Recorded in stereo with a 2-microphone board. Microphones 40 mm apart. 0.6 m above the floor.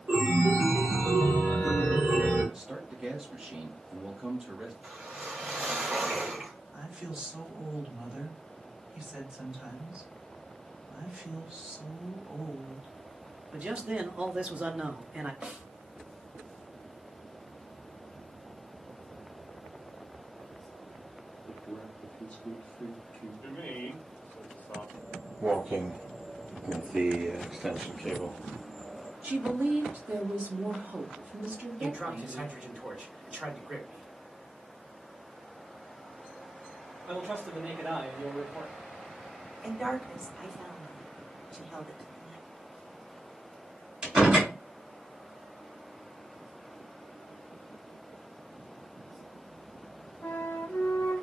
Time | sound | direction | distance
0.1 | a chime | 35° right (ahead or behind) | 1.3 m
2.5 | a man speaking | 15° right (ahead or behind) | 1.7 m
4.8 | a whoosh | 50° right (ahead or behind) | 2.5 m
6.7 | a woman speaking | 20° right (ahead or behind) | 1.6 m
13.5 | a man speaking | 25° right (ahead or behind) | 0.6 m
15.4 | a snare drum | 30° right (ahead or behind) | 0.9 m
21.5 | a man speaking | 30° left (ahead or behind) | 0.7 m
23.4 | a man speaking | 40° left (ahead or behind) | 1.2 m
24.9 | footsteps | 25° right (ahead or behind) | 1.8 m
29.2 | a woman speaking | 45° right (ahead or behind) | 0.8 m
31.8 | a man speaking | 25° right (ahead or behind) | 1.3 m
37.1 | a man speaking | 30° right (ahead or behind) | 1.2 m
39.6 | a woman speaking | 10° right (ahead or behind) | 1.2 m
44.0 | a door slam | 25° right (ahead or behind) | 1.8 m
50.2 | a flute | 55° left (ahead or behind) | 0.6 m